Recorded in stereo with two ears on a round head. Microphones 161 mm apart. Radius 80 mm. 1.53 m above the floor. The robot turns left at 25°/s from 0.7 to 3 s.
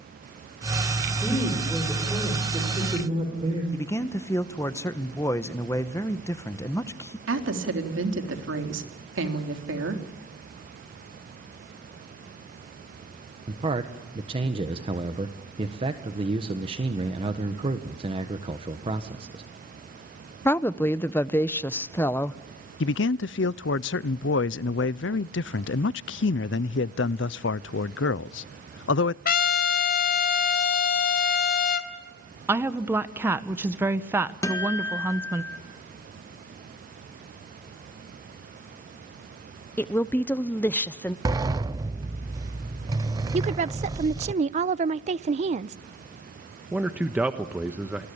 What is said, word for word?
He began to feel toward certain boys in a way very different and much keener. Athos had invented the phrase family affair. In part, the change is, however, the effect of the use of machinery and other improvements in agricultural processes. Probably the vivacious fellow. He began to feel toward certain boys in a way very different and much keener than he had done thus far toward girls. Although it... I have a black cat which is very fat, but a wonderful huntsman. It will be delicious and... You could rub soot from the chimney all over my face and hands. One or two doubtful places. I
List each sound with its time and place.
1.2 s a woman speaking: 10° left, 5.5 m; by 3.6 s 35° right, 5.5 m
3.7 s a man speaking: 15° left (ahead or behind), 1.2 m
7.3 s a woman speaking: 75° right (ahead or behind), 3.5 m
13.5 s a man speaking: 30° right (ahead or behind), 1.4 m
20.4 s a woman speaking: 15° left (ahead or behind), 0.8 m
22.8 s a man speaking: 70° left (ahead or behind), 0.5 m
29.2 s a trumpet: 55° left (ahead or behind), 1.8 m
32.5 s a woman speaking: 15° right (ahead or behind), 1.0 m
34.4 s a guitar: 20° left (ahead or behind), 1.9 m
39.8 s a woman speaking: 10° left (ahead or behind), 0.8 m
41.2 s a sliding door: 20° right (ahead or behind), 0.6 m
43.3 s a woman speaking: 40° right (ahead or behind), 0.5 m
46.7 s a man speaking: 10° right (ahead or behind), 1.0 m